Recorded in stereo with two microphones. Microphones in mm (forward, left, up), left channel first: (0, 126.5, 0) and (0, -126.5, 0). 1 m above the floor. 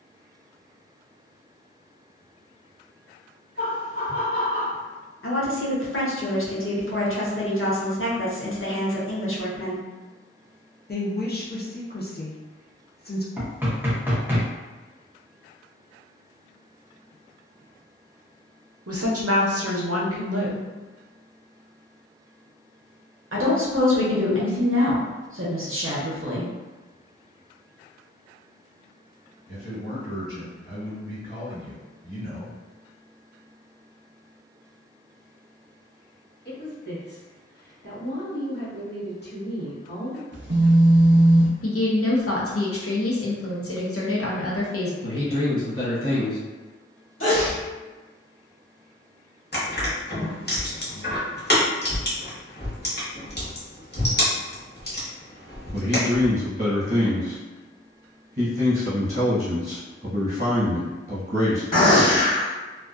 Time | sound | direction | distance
3.6 | laughter | 45° left (ahead or behind) | 1.5 m
5.2 | a woman speaking | 55° left (ahead or behind) | 0.7 m
10.9 | a woman speaking | 40° left (ahead or behind) | 0.6 m
13.4 | knocking | 10° right (ahead or behind) | 0.7 m
18.9 | a woman speaking | 65° right (ahead or behind) | 0.6 m
23.3 | a woman speaking | 55° right (ahead or behind) | 0.7 m
29.5 | a man speaking | 35° left (ahead or behind) | 1.6 m
36.5 | a woman speaking | 40° left (ahead or behind) | 1.1 m
40.3 | a phone buzzing | 45° right (ahead or behind) | 0.6 m
41.6 | a woman speaking | 60° left (ahead or behind) | 0.7 m
45.0 | a man speaking | 60° left (ahead or behind) | 1.3 m
47.2 | a sneeze | 55° left (ahead or behind) | 1.3 m
49.5 | crushing | 40° left (ahead or behind) | 0.8 m
55.7 | a man speaking | 40° right (ahead or behind) | 1.0 m
61.7 | a gunshot | 35° left (ahead or behind) | 1.4 m